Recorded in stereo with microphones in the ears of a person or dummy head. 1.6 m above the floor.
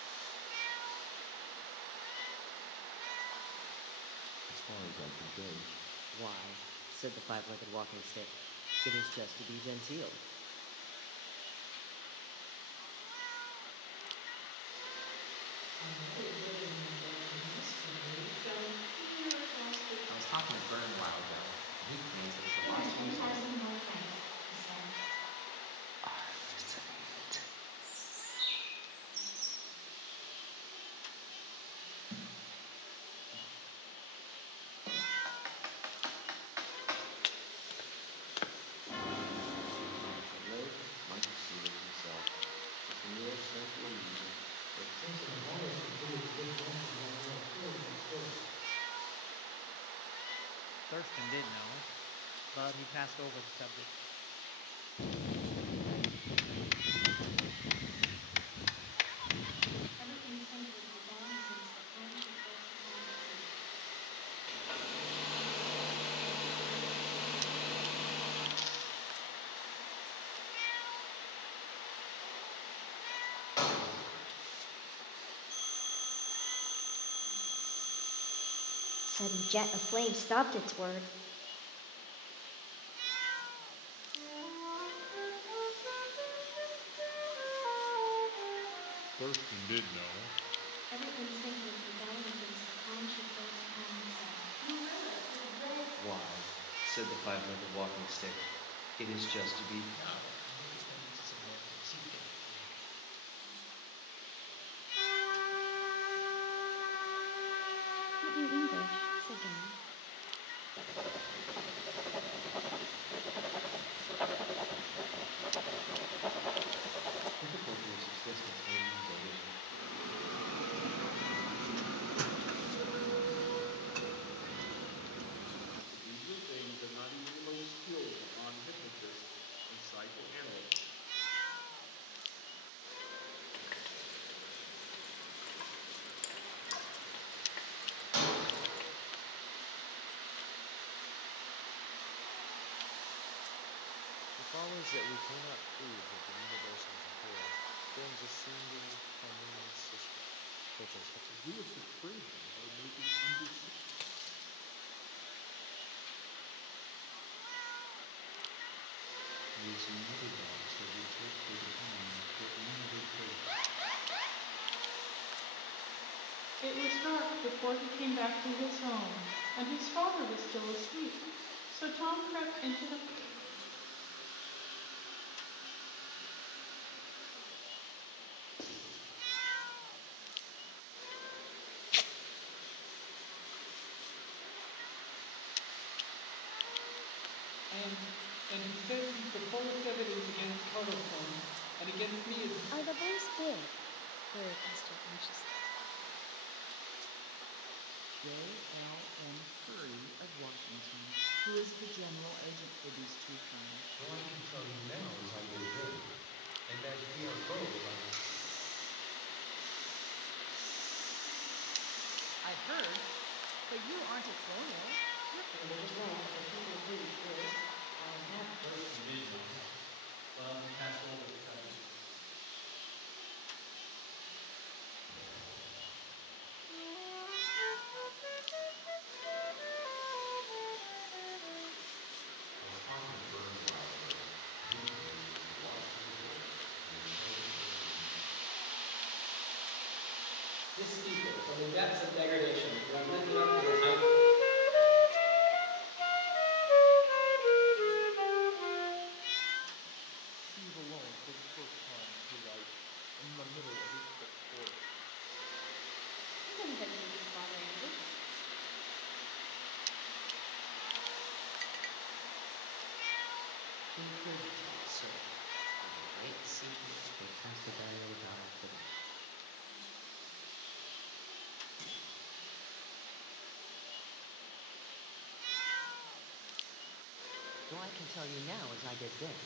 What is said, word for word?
As far as I can judge. Why, said the five-legged walking stick, it is just to be genteel. I was talking to Vern a while ago, and he claims that it's the lost music. Have some more friends, he said. Mike sees himself as the near central music. Since the highest degree of good message on that film is good. Thurston did know, but he passed over the subject. Every instinct was rebelling against the calm she forced upon the sea. A sudden jet of flame stopped its words. Thurston did know. Every instinct was rebelling against the calm she forced upon herself. Marilla turned red. Why, said the five-legged walking stick, it is just to be... Now, I want everybody to submit and see if you get a better look at it. Not you English, said John. Difficulty of subsistence made the invaders with... These are things that not even the most skilled Mahan hypnotist and psychoanalyst. It follows that we cannot prove that the universe as a whole forms a single harmonious system, such as... And we have betrayed them by making understanding. With some other dogs that would take further harm for any other place. It was dark before he came back to his home, and his father was still asleep, so Tom crept into the... And, and he says he's the fullest evidence against Cardlestone, and against me as... Are the boys big? Queried Esther anxiously. J L M Curry of Washington, who is the general agent for these two firms. All I can tell you now is I give in. And as we are both on... I've heard, but you aren't a colonial. You're... Religious law of the people of Leaf is, I have... Thurston did know, but he passed over the subject. I was talking to Vern a while ago, and he claims that it's the lost musical and the This speaker, from the depths of degradation, was lifted up to the height. She was alone for the first time in her life, and in the middle of a thick forest. Has anybody been bothering you? She encouraged him to search for the great secret that passed the barrier without explanation. All I can tell you now is I did then.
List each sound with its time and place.
4.5 s a man speaking: 50° left (ahead or behind), 1.3 m; by 5.8 s 20° right (ahead or behind), 1.1 m
6.1 s a man speaking: 30° right (ahead or behind), 0.6 m
15.8 s a woman speaking: 85° right, 7.5 m
20.1 s a man speaking: 80° right, 2 m
22.6 s a woman speaking: 85° right, 8.5 m
26.0 s whispering: 20° right (ahead or behind), 0.6 m
27.8 s a bird: 75° right (ahead or behind), 6 m
32.1 s a thud: 35° right (ahead or behind), 3.5 m
35.2 s typing on a keyboard: 15° right (ahead or behind), 1.8 m
37.2 s chopping: 35° left (ahead or behind), 0.9 m
38.9 s a chime: 10° left (ahead or behind), 1.3 m
40.3 s a man speaking: 20° right (ahead or behind), 2.0 m
45.0 s a man speaking: 20° right (ahead or behind), 6 m
50.9 s a man speaking: 55° left (ahead or behind), 0.6 m
55.0 s a bell: 40° left (ahead or behind), 0.5 m
60.0 s a woman speaking: 5° right (ahead or behind), 5 m
64.5 s a hair dryer: centre (ahead or behind), 3.5 m
68.6 s a dropped coin: 15° left (ahead or behind), 1.8 m
73.6 s breaking glass: 20° left (ahead or behind), 3 m
75.5 s a phone ringing: 25° right (ahead or behind), 4.5 m
79.1 s a woman speaking: 10° left (ahead or behind), 1.3 m
84.1 s a flute: 5° right (ahead or behind), 2.0 m
89.2 s a man speaking: 20° left (ahead or behind), 0.8 m
90.9 s a woman speaking: 10° right (ahead or behind), 4.5 m
94.6 s a woman speaking: 75° right (ahead or behind), 5 m
96.0 s a man speaking: centre (ahead or behind), 2.5 m
100.0 s a man speaking: 55° left (ahead or behind), 2 m
105.0 s a trumpet: 45° left (ahead or behind), 1.2 m
108.2 s a woman speaking: 5° left (ahead or behind), 0.9 m
110.8 s writing: 5° right (ahead or behind), 0.9 m
117.4 s a man speaking: 25° right (ahead or behind), 2 m
119.7 s a bell: 75° right (ahead or behind), 0.9 m
125.9 s a man speaking: 80° left, 2 m
130.7 s dripping: 45° left (ahead or behind), 0.5 m
133.5 s a running tap: 45° left (ahead or behind), 1.1 m
138.1 s breaking glass: 75° right (ahead or behind), 4.5 m
144.4 s a man speaking: 45° left (ahead or behind), 0.5 m
151.3 s a man speaking: 10° left (ahead or behind), 1.1 m
153.8 s a dropped coin: 35° left (ahead or behind), 1.6 m
159.6 s a man speaking: 75° right (ahead or behind), 1.8 m
163.5 s an alarm: 5° right (ahead or behind), 3 m
166.6 s a woman speaking: 5° right (ahead or behind), 2.5 m
173.1 s a blender: 80° right, 1.6 m
178.6 s writing: 20° left (ahead or behind), 3 m
181.9 s tearing paper: 50° left (ahead or behind), 0.5 m
187.7 s a man speaking: 15° left (ahead or behind), 3 m
192.7 s a woman speaking: 25° left (ahead or behind), 0.7 m
198.2 s a woman speaking: 80° right, 0.8 m
204.0 s a man speaking: 10° right (ahead or behind), 7.5 m
208.1 s a running tap: 80° right, 5 m
212.4 s a woman speaking: 55° right (ahead or behind), 0.9 m
215.5 s a woman speaking: 35° left (ahead or behind), 2.5 m
218.6 s a man speaking: 65° right (ahead or behind), 7.5 m
225.1 s a sliding door: 55° right (ahead or behind), 9 m
226.7 s a flute: 15° left (ahead or behind), 0.6 m
232.6 s a man speaking: 55° right (ahead or behind), 6.5 m
237.1 s frying: centre (ahead or behind), 0.9 m
240.8 s a man speaking: 65° right (ahead or behind), 6 m
242.9 s a flute: 30° left (ahead or behind), 1.0 m
250.5 s a man speaking: 25° left (ahead or behind), 1.0 m
256.5 s a woman speaking: 5° left (ahead or behind), 2.5 m
261.6 s a clink: 45° right (ahead or behind), 0.6 m
263.9 s a man speaking: 80° right, 2 m
267.2 s a man speaking: 65° right (ahead or behind), 1.0 m
271.8 s a bicycle bell: 85° right, 7 m
277.7 s a man speaking: centre (ahead or behind), 1.1 m